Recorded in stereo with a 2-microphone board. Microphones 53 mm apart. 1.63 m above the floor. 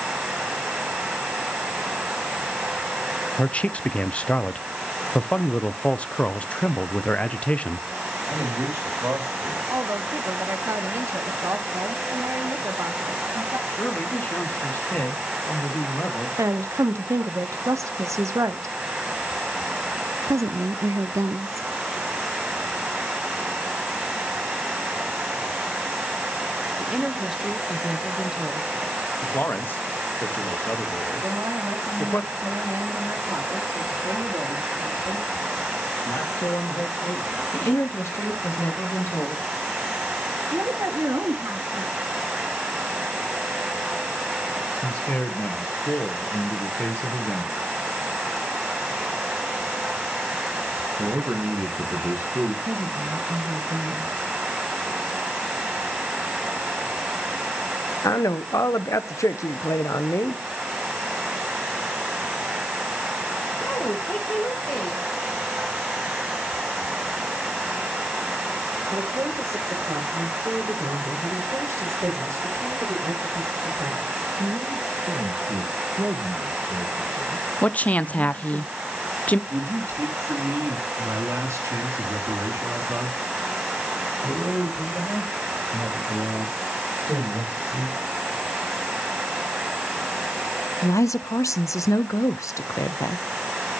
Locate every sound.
3.4 s a man speaking: 25° left (ahead or behind), 0.5 m
8.3 s a man speaking: 60° right (ahead or behind), 3 m
9.7 s a woman speaking: 60° right (ahead or behind), 1.1 m
13.7 s a man speaking: 40° left (ahead or behind), 1.8 m
16.4 s a woman speaking: 70° right (ahead or behind), 1.0 m
20.3 s a woman speaking: 65° right (ahead or behind), 0.5 m
26.8 s a woman speaking: 15° right (ahead or behind), 1.0 m
29.2 s a man speaking: 40° left (ahead or behind), 1.4 m
31.2 s a woman speaking: 60° right (ahead or behind), 3.5 m
36.0 s a man speaking: 65° left (ahead or behind), 2.5 m
37.5 s a woman speaking: 55° left (ahead or behind), 2.5 m
40.5 s a woman speaking: 70° right (ahead or behind), 3 m
44.8 s a man speaking: 40° left (ahead or behind), 1.4 m
51.0 s a man speaking: 50° right (ahead or behind), 1.5 m
52.6 s a woman speaking: 50° right (ahead or behind), 1.8 m
58.0 s a man speaking: 75° left (ahead or behind), 0.8 m
63.6 s a woman speaking: 45° left (ahead or behind), 1.8 m
68.9 s a woman speaking: 60° right (ahead or behind), 6.5 m
74.4 s a man speaking: 65° right (ahead or behind), 1.7 m
77.6 s a woman speaking: 30° left (ahead or behind), 0.5 m
79.5 s a man speaking: 60° right (ahead or behind), 3.5 m
84.2 s a man speaking: 35° right (ahead or behind), 5 m
90.8 s a woman speaking: 75° left (ahead or behind), 0.6 m